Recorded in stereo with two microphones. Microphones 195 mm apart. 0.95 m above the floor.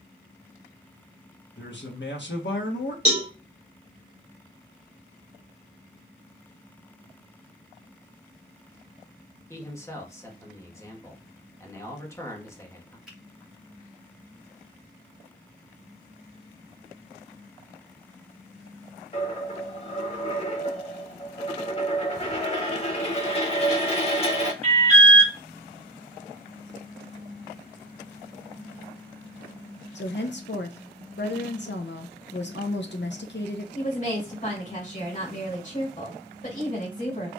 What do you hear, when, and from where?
1.6 s a man speaking: 65° left (ahead or behind), 1.2 m
3.0 s a cowbell: 35° right (ahead or behind), 1.2 m
9.5 s a man speaking: 15° left (ahead or behind), 1.1 m
13.1 s a finger snap: 5° right (ahead or behind), 2 m
19.1 s a dropped coin: 35° left (ahead or behind), 1.0 m
24.6 s an alarm: 35° right (ahead or behind), 1.5 m
29.9 s a woman speaking: 65° left (ahead or behind), 0.6 m
33.8 s a woman speaking: 40° left (ahead or behind), 1.8 m